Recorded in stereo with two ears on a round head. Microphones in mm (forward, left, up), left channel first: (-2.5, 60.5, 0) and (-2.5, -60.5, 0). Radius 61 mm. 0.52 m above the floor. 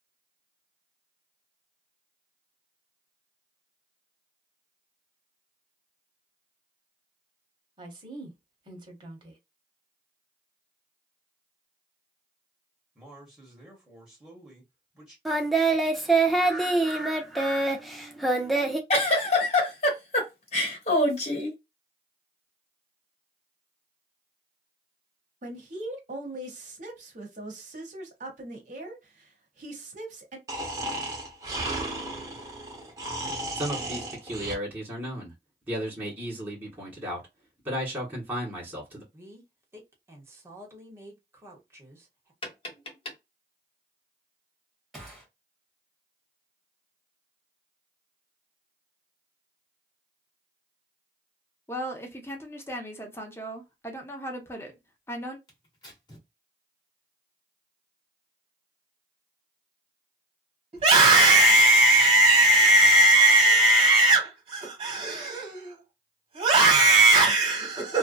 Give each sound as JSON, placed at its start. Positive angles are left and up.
{"t": 7.8, "sound": "a woman speaking", "side_deg": -35, "distance_m": 1.1}
{"t": 12.9, "sound": "a man speaking", "side_deg": -10, "distance_m": 1.2}
{"t": 15.2, "sound": "singing", "side_deg": 0, "distance_m": 0.5}
{"t": 18.9, "sound": "a giggle", "side_deg": 50, "distance_m": 1.2}
{"t": 25.4, "sound": "a woman speaking", "side_deg": -60, "distance_m": 1.2}
{"t": 30.5, "sound": "snoring", "side_deg": -25, "distance_m": 1.0}
{"t": 33.5, "sound": "a man speaking", "side_deg": -15, "distance_m": 1.5}
{"t": 39.1, "sound": "a woman speaking", "side_deg": -20, "distance_m": 1.1}
{"t": 42.4, "sound": "tapping", "side_deg": 40, "distance_m": 0.9}
{"t": 44.9, "sound": "a gunshot", "side_deg": 0, "distance_m": 1.4}
{"t": 51.7, "sound": "a woman speaking", "side_deg": 20, "distance_m": 0.8}
{"t": 55.5, "sound": "tearing paper", "side_deg": 30, "distance_m": 1.4}
{"t": 60.7, "sound": "a scream", "side_deg": -45, "distance_m": 1.6}